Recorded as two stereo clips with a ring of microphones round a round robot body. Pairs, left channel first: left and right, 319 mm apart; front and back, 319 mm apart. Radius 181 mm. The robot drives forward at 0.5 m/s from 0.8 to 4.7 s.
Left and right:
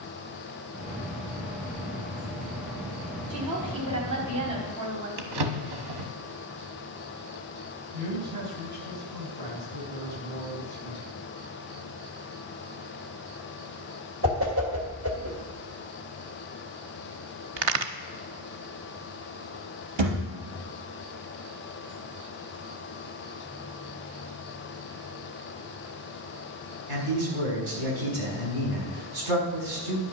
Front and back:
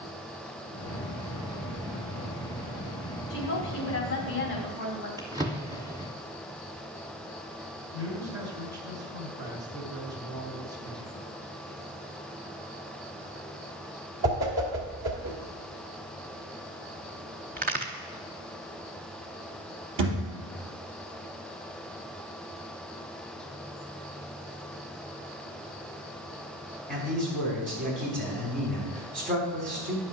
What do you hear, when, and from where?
3.3 s a woman speaking: 60° right, 4.5 m; by 5.1 s 70° right, 4 m
5.2 s a drawer: 100° right, 1.2 m
7.9 s a man speaking: 130° right, 3.5 m
14.2 s a whoosh: 140° right, 1.8 m
17.6 s a crack: 115° right, 0.7 m
20.0 s a thud: 135° right, 3.5 m
26.9 s a man speaking: 110° right, 5 m